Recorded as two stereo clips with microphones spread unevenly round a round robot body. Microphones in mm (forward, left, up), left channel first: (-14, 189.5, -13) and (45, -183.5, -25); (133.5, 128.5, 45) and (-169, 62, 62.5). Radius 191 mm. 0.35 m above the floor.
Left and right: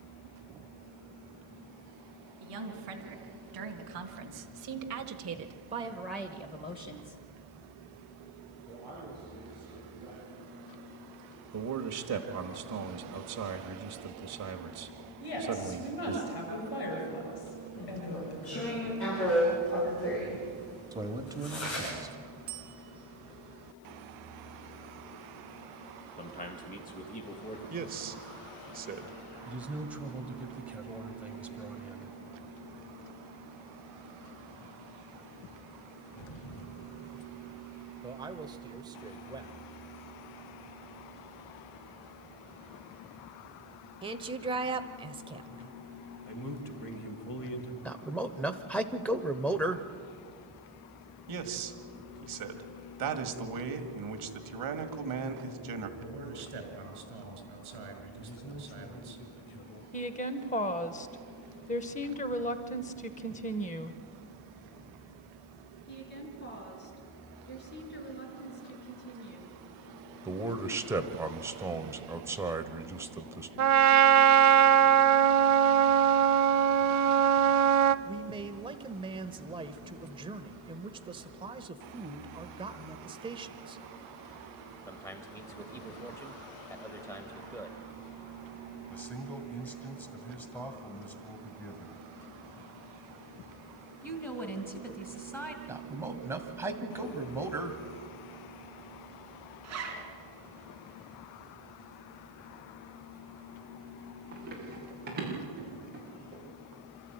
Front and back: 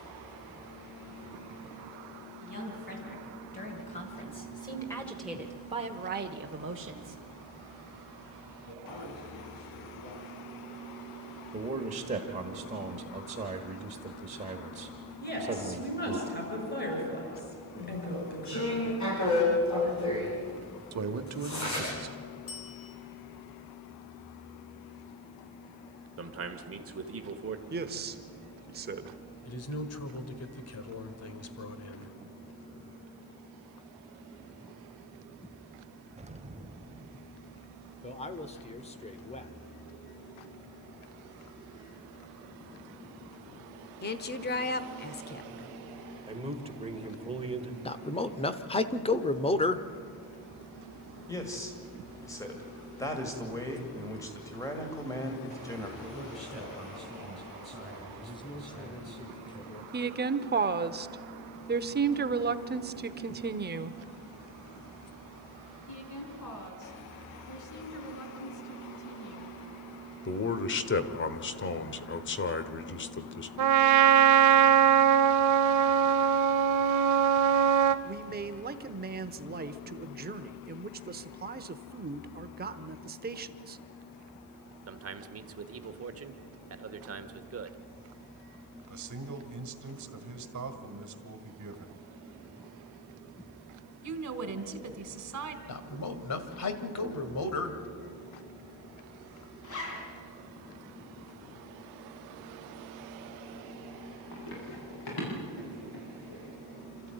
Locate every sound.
2.4 s a woman speaking: 50° right, 3.5 m; by 7.2 s 150° left, 1.7 m
8.7 s a man speaking: straight ahead, 8.5 m
11.5 s a man speaking: 105° right, 1.2 m
15.2 s a woman speaking: 70° left, 7 m
17.8 s chewing: 45° left, 7.5 m
20.9 s a man speaking: 160° right, 1.2 m
22.5 s a bell: 35° right, 2.5 m
26.2 s a man speaking: 165° left, 1.4 m
27.7 s a man speaking: 130° right, 1.0 m
29.4 s a man speaking: 5° left, 1.3 m
36.2 s an explosion: 120° left, 0.9 m
38.0 s a man speaking: 20° right, 1.2 m
44.0 s a woman speaking: 15° right, 1.0 m
46.3 s a man speaking: 125° left, 2 m
47.9 s a man speaking: 15° left, 0.8 m
51.3 s a man speaking: 65° right, 1.9 m
56.0 s a man speaking: 60° right, 4.5 m
58.2 s a man speaking: 80° left, 1.5 m
59.9 s a woman speaking: 160° left, 0.9 m
65.9 s a woman speaking: 35° left, 4.5 m
70.2 s a man speaking: 5° right, 1.1 m
73.6 s a trumpet: 130° right, 0.5 m
78.0 s a man speaking: 140° right, 0.9 m
84.9 s a man speaking: straight behind, 1.2 m
88.9 s a man speaking: 175° right, 1.8 m
94.0 s a woman speaking: 175° right, 2 m
95.7 s a man speaking: straight ahead, 1.9 m
99.6 s a zipper: 35° right, 4 m
104.3 s running footsteps: 15° right, 7 m